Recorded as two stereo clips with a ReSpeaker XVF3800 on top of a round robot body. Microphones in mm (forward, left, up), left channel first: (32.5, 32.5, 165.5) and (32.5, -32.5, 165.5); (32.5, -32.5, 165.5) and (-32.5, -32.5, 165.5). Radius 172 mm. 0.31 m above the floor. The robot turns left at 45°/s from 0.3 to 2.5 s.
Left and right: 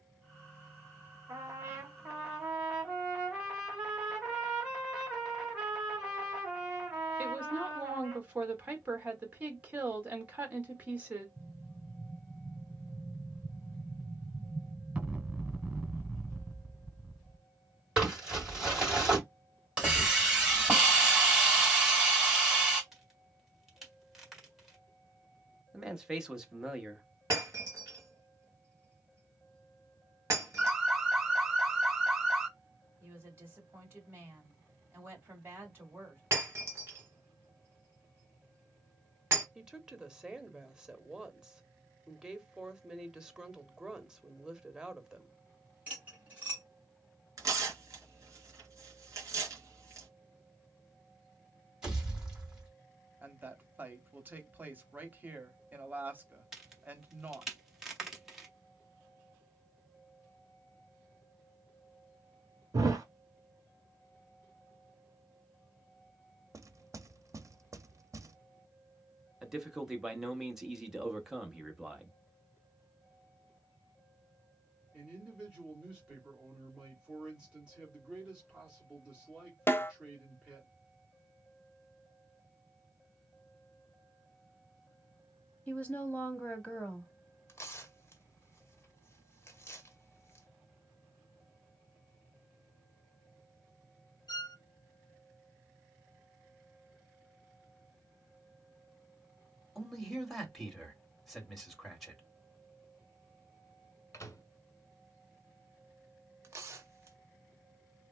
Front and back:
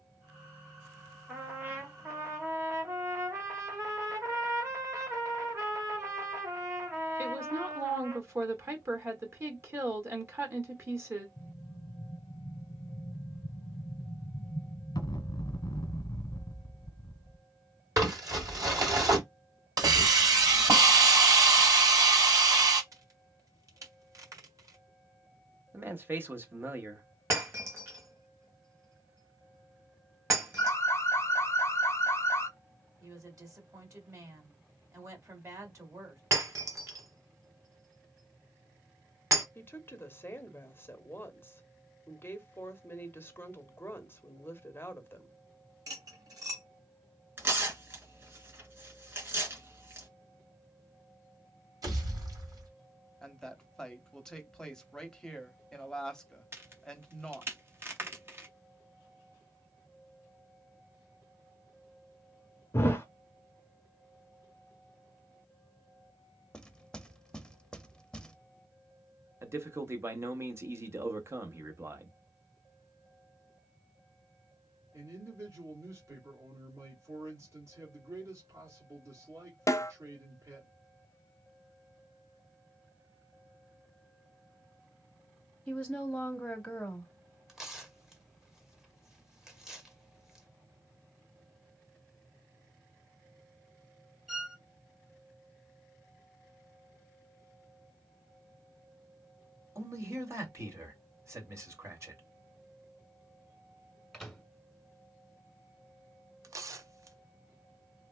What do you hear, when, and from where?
1.3 s a trumpet: 110° right, 1.7 m; by 8.2 s 165° right, 1.7 m
7.2 s a woman speaking: 150° right, 1.7 m
11.4 s an explosion: 15° right, 0.9 m
18.0 s crumpling: 165° right, 2.5 m
19.8 s a hiss: 160° right, 2.5 m
22.9 s a crack: 175° right, 1.7 m
25.7 s a man speaking: 165° right, 1.1 m
27.3 s breaking glass: 135° right, 1.8 m
30.6 s an alarm: 5° right, 1.2 m
33.0 s a woman speaking: 145° right, 2 m
36.3 s breaking glass: 140° right, 1.2 m
39.5 s a woman speaking: 20° right, 1.1 m
45.9 s cutlery clinking: 155° right, 1.8 m
47.4 s tearing paper: 125° right, 1.9 m
51.8 s a pop: 165° right, 2.5 m
53.2 s a woman speaking: 70° right, 1.2 m
56.5 s a crack: 170° right, 1.5 m
62.7 s a thud: 55° right, 0.6 m
66.5 s knocking: 75° right, 0.9 m
69.4 s a man speaking: 170° right, 1.1 m
74.9 s a man speaking: 165° right, 1.7 m
79.7 s a snare drum: 35° left, 0.7 m
85.7 s a woman speaking: 55° left, 1.4 m
87.5 s tearing paper: 100° left, 1.4 m
94.3 s a violin: 95° left, 0.8 m
99.8 s a man speaking: straight behind, 1.9 m
104.1 s a microwave: 85° left, 1.4 m
106.4 s tearing paper: 140° right, 0.6 m